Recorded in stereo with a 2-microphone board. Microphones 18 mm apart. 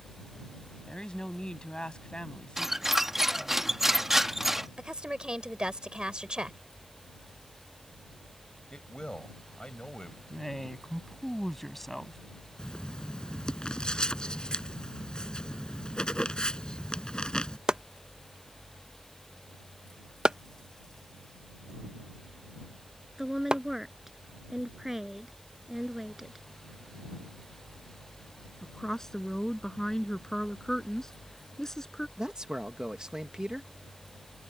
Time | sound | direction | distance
0.8 | a woman speaking | 75° left (ahead or behind) | ?
2.6 | a squeak | 20° right (ahead or behind) | ?
4.8 | a woman speaking | 75° right (ahead or behind) | ?
8.7 | a man speaking | 80° left | ?
10.3 | a woman speaking | 10° left (ahead or behind) | ?
12.6 | writing | 65° left (ahead or behind) | ?
17.7 | chopping | 60° right (ahead or behind) | ?
23.2 | a woman speaking | 20° right (ahead or behind) | ?
28.6 | a woman speaking | 35° left (ahead or behind) | ?
32.2 | a man speaking | 55° right (ahead or behind) | ?